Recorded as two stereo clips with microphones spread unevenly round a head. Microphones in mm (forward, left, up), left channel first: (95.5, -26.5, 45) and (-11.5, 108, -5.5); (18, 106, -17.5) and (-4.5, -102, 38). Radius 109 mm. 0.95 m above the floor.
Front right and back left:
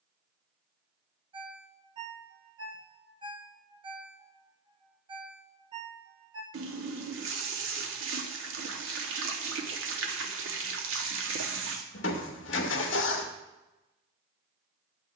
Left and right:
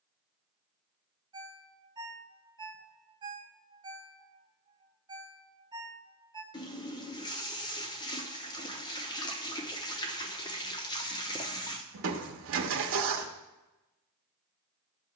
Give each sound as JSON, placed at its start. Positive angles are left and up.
{"t": 1.3, "sound": "a ringtone", "azimuth_deg": -170, "distance_m": 0.7}
{"t": 6.5, "sound": "a running tap", "azimuth_deg": 160, "distance_m": 0.8}
{"t": 11.9, "sound": "crushing", "azimuth_deg": -75, "distance_m": 0.8}